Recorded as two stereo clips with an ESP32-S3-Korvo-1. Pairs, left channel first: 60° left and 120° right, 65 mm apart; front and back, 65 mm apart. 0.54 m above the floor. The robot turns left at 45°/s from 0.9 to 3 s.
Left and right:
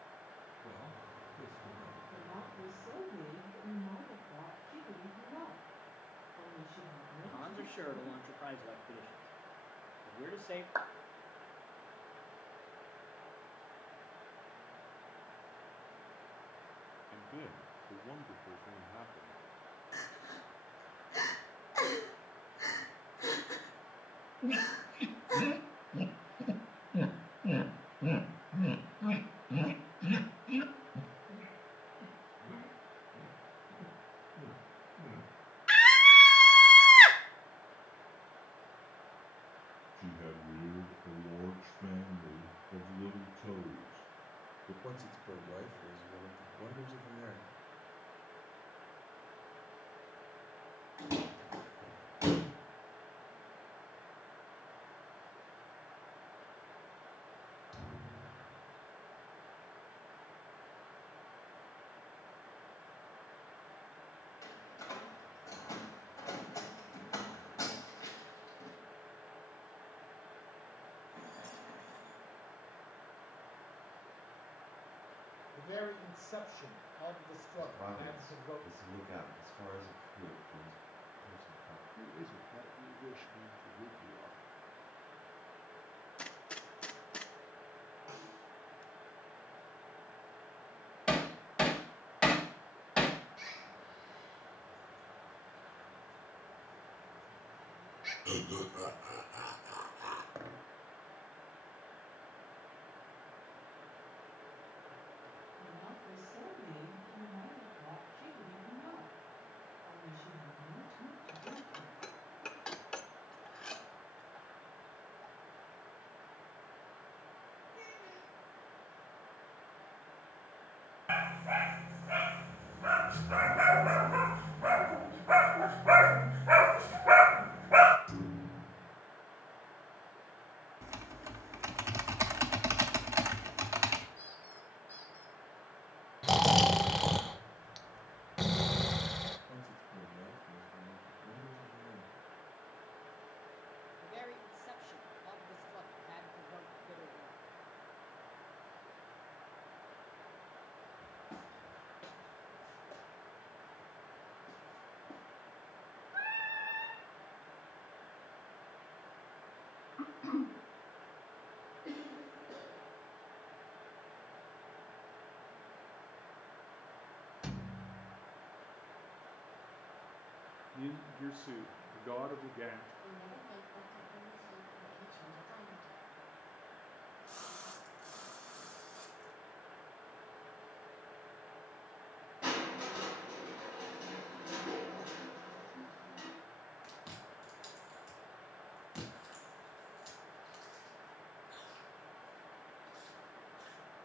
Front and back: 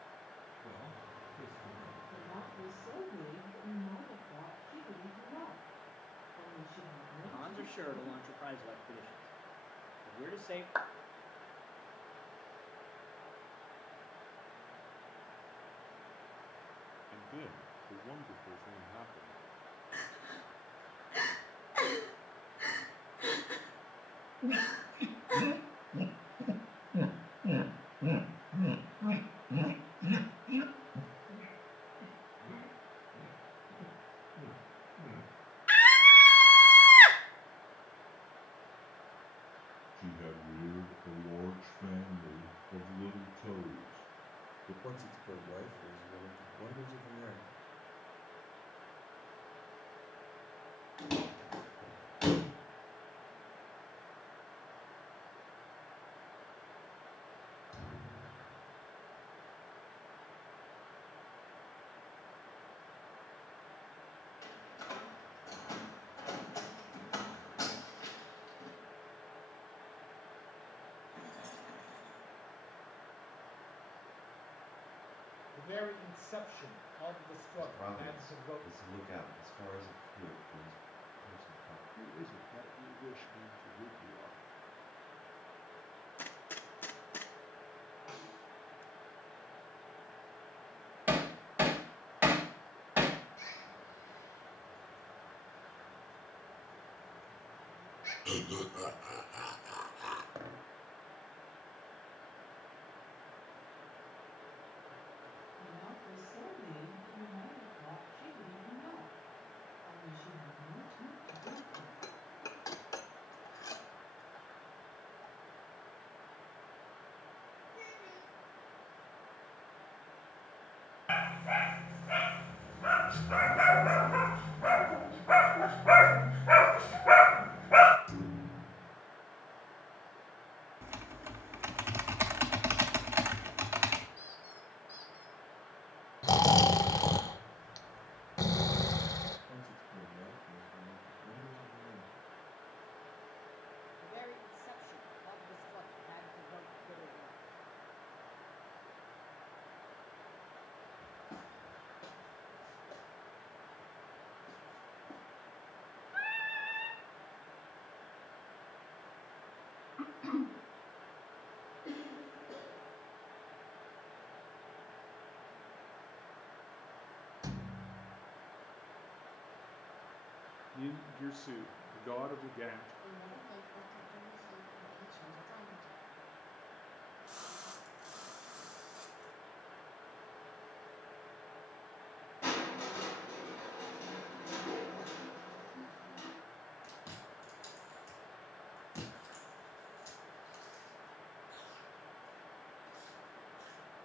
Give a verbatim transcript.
The lot was so big that we might have thought Peabody blew up. Only she had no Cons are sure to launch reprisal expeditions. But we're to save... And then, the wonderful thing happened. She had reared a large family of little toads. But once its poor wife was one of the wonders of America. The very inception of the struggle had provoked... was to look out as far as it could for his personal comfort. Who is it that you wish me to rid you of? The lot was so big that we might have thought Peabody blew up. Only she had no teeth to drink with. Once its poor wife was one of the wonders of America. The very inception of the struggle had provoked bitter war. In Girsu, the god of Lagant, they never think of tampering with heat or any change of climate.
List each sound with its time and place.
0.6 s a man speaking: 35° left, 5 m; by 2.0 s 15° right, 5 m
2.1 s a woman speaking: 10° left, 1.9 m; by 8.2 s 30° right, 1.9 m
7.2 s a man speaking: 40° left, 1.2 m
10.8 s a clap: 100° right, 1.4 m
17.1 s a man speaking: 60° left, 0.7 m
19.9 s crying: 55° left, 1.1 m
24.4 s a squeak: 135° left, 0.9 m
31.3 s a squeak: 45° right, 4 m
35.7 s a scream: 5° left, 0.6 m
40.0 s a man speaking: 70° right, 5.5 m
44.8 s a man speaking: 20° right, 1.8 m
51.0 s a door slam: 80° right, 3 m
57.7 s a thud: 35° right, 4.5 m
64.4 s a door slam: 30° left, 2 m
71.1 s a rattle: 70° right, 4.5 m
75.5 s a man speaking: 50° left, 1.8 m
77.6 s a man speaking: 65° right, 4 m
82.0 s a man speaking: 60° right, 0.9 m
86.2 s a gunshot: 5° left, 0.6 m
88.1 s a snare drum: 95° right, 2 m
91.1 s hammering: 130° left, 1.3 m
93.4 s a bird: 35° right, 1.4 m
98.2 s laughter: 85° right, 1.5 m
100.3 s a dropped coin: 155° right, 0.9 m
105.6 s a woman speaking: 55° right, 3.5 m
111.3 s dishes clattering: 15° right, 0.7 m
117.7 s a child speaking: 70° right, 5 m
121.1 s a dog barking: 70° right, 0.7 m
128.1 s a thud: 55° right, 4.5 m
130.8 s typing on a keyboard: 140° right, 0.7 m
134.2 s a squeak: 120° left, 1.1 m
136.2 s snoring: 30° right, 0.6 m
139.5 s a man speaking: 70° left, 2.5 m
144.0 s a man speaking: 25° right, 0.9 m
151.0 s footsteps: 30° right, 2.5 m; by 155.2 s 50° left, 2.5 m
156.1 s singing: 95° right, 1.7 m
160.0 s throat clearing: 70° left, 0.9 m
161.8 s a cough: 45° right, 7 m
167.4 s a thud: 160° left, 1.0 m
170.7 s a man speaking: 80° right, 0.7 m
173.0 s a woman speaking: straight ahead, 2.5 m
177.0 s a splash: 115° left, 1.2 m
182.4 s crushing: 50° right, 4 m
186.8 s chewing: 35° right, 4 m